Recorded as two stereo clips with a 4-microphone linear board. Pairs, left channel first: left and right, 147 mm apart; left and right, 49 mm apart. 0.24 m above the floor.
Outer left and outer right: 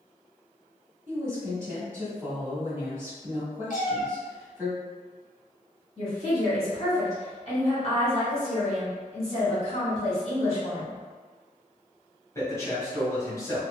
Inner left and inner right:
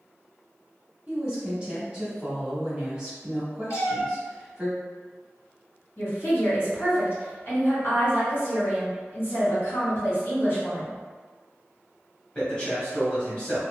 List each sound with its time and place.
1.1 s a woman speaking: 15° right (ahead or behind), 1.1 m
3.7 s a cat meowing: 65° left (ahead or behind), 1.3 m
6.0 s a woman speaking: 40° left (ahead or behind), 1.6 m
12.3 s a man speaking: 20° left (ahead or behind), 1.3 m